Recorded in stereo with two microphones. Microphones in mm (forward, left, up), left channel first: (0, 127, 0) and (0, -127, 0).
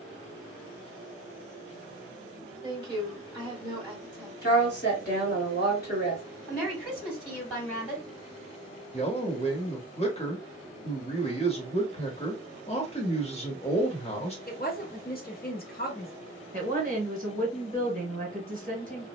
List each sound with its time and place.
2.6 s a woman speaking: 20° right (ahead or behind), 1.8 m
4.4 s a woman speaking: 40° left (ahead or behind), 1.3 m
6.5 s a woman speaking: 5° left (ahead or behind), 2 m
8.9 s a man speaking: 25° left (ahead or behind), 1.0 m
14.5 s a woman speaking: 35° left (ahead or behind), 0.9 m
16.5 s a woman speaking: 30° right (ahead or behind), 1.2 m